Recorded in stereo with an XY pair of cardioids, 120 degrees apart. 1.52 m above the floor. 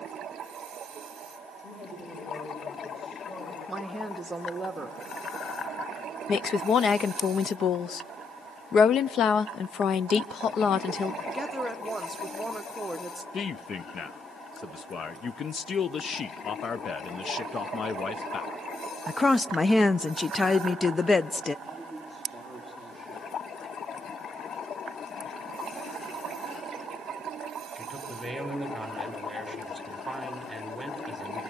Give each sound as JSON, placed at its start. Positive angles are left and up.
{"t": 1.6, "sound": "a woman speaking", "azimuth_deg": 15, "distance_m": 9.0}
{"t": 3.7, "sound": "a woman speaking", "azimuth_deg": -10, "distance_m": 1.9}
{"t": 6.3, "sound": "a woman speaking", "azimuth_deg": 55, "distance_m": 0.6}
{"t": 11.3, "sound": "a woman speaking", "azimuth_deg": -5, "distance_m": 1.4}
{"t": 13.3, "sound": "a man speaking", "azimuth_deg": 45, "distance_m": 0.7}
{"t": 19.1, "sound": "a woman speaking", "azimuth_deg": 25, "distance_m": 0.6}
{"t": 21.6, "sound": "a man speaking", "azimuth_deg": 20, "distance_m": 4.5}
{"t": 27.8, "sound": "a man speaking", "azimuth_deg": -15, "distance_m": 5.0}